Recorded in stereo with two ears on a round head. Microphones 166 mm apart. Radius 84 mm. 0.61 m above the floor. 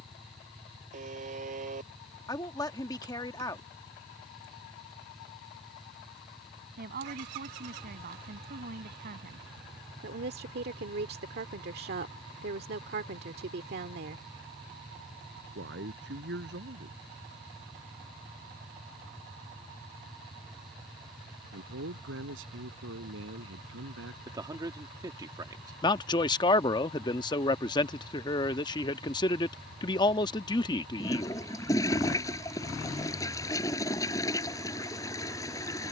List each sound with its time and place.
0.9 s a buzzer: 45° right (ahead or behind)
2.3 s a woman speaking: 20° left (ahead or behind)
6.8 s a woman speaking: 55° right (ahead or behind)
10.0 s a woman speaking: 55° right (ahead or behind)
15.6 s a man speaking: 60° right (ahead or behind)
21.5 s a man speaking: 80° right
24.2 s a man speaking: 20° right (ahead or behind)
25.8 s a man speaking: 25° left (ahead or behind)
31.0 s a toilet flushing: 15° left (ahead or behind)